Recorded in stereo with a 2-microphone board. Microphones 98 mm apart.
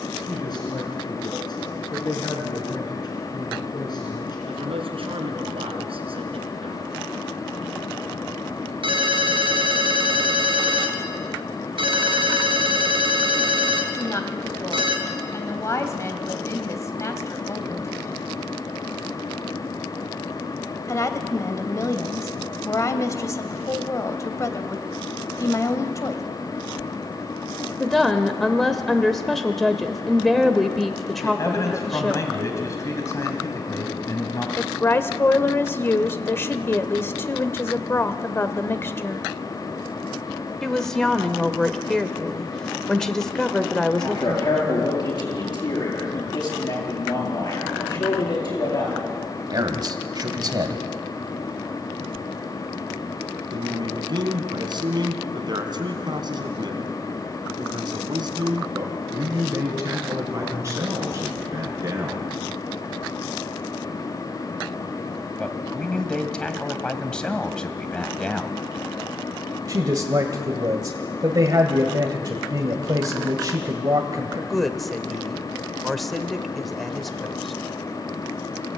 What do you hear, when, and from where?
0.2 s a man speaking: 45° left (ahead or behind), 4.5 m
4.5 s a man speaking: 75° right (ahead or behind), 4 m
8.8 s a ringtone: 65° right (ahead or behind), 3 m
14.0 s a woman speaking: 30° left (ahead or behind), 2 m
20.9 s a woman speaking: 35° left (ahead or behind), 1.4 m
27.8 s a woman speaking: 5° left (ahead or behind), 1.0 m
31.2 s a man speaking: 35° left (ahead or behind), 2.5 m
34.6 s a woman speaking: 25° left (ahead or behind), 0.9 m
40.6 s a woman speaking: 5° left (ahead or behind), 1.2 m
44.0 s a man speaking: 50° left (ahead or behind), 7.5 m
49.5 s a man speaking: 45° right (ahead or behind), 2 m
53.5 s a man speaking: 50° right (ahead or behind), 2.5 m
58.7 s a man speaking: 30° right (ahead or behind), 5.5 m
65.4 s a man speaking: 10° left (ahead or behind), 1.6 m
69.7 s a man speaking: 45° right (ahead or behind), 1.4 m
74.5 s a woman speaking: centre (ahead or behind), 1.2 m